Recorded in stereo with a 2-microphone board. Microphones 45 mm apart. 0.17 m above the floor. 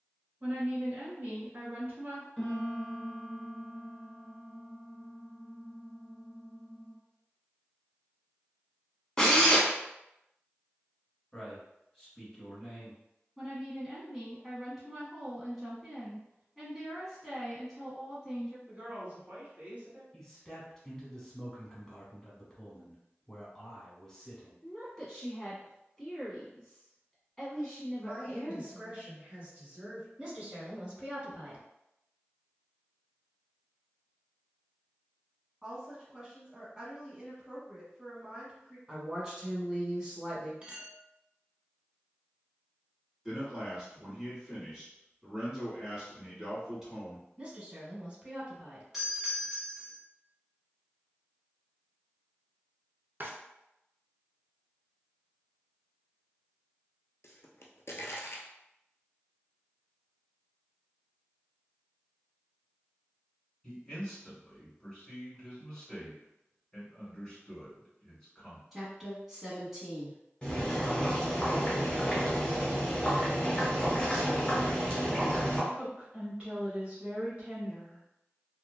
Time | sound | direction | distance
0.4 | a woman speaking | 45° right (ahead or behind) | 1.6 m
2.4 | a piano | 15° left (ahead or behind) | 0.9 m
9.2 | a drill | 15° left (ahead or behind) | 0.7 m
11.3 | a man speaking | 10° left (ahead or behind) | 1.5 m
13.4 | a woman speaking | centre (ahead or behind) | 1.0 m
18.7 | a woman speaking | 40° right (ahead or behind) | 1.4 m
20.1 | a man speaking | 10° left (ahead or behind) | 1.1 m
24.6 | a woman speaking | 10° left (ahead or behind) | 1.2 m
28.0 | a woman speaking | 25° right (ahead or behind) | 1.9 m
30.2 | a woman speaking | 20° right (ahead or behind) | 2.0 m
35.6 | a woman speaking | 15° right (ahead or behind) | 1.2 m
38.9 | a woman speaking | 15° right (ahead or behind) | 1.1 m
40.6 | a clink | 20° right (ahead or behind) | 0.8 m
43.2 | a man speaking | 10° right (ahead or behind) | 1.8 m
47.4 | a woman speaking | 25° right (ahead or behind) | 1.1 m
48.9 | a doorbell | 5° right (ahead or behind) | 1.6 m
53.2 | a drawer | 45° right (ahead or behind) | 0.6 m
57.2 | a pop | 75° left (ahead or behind) | 0.6 m
63.6 | a man speaking | 15° left (ahead or behind) | 1.8 m
68.7 | a woman speaking | 5° right (ahead or behind) | 1.3 m
70.4 | boiling | 20° left (ahead or behind) | 1.3 m
75.7 | a woman speaking | 30° right (ahead or behind) | 1.6 m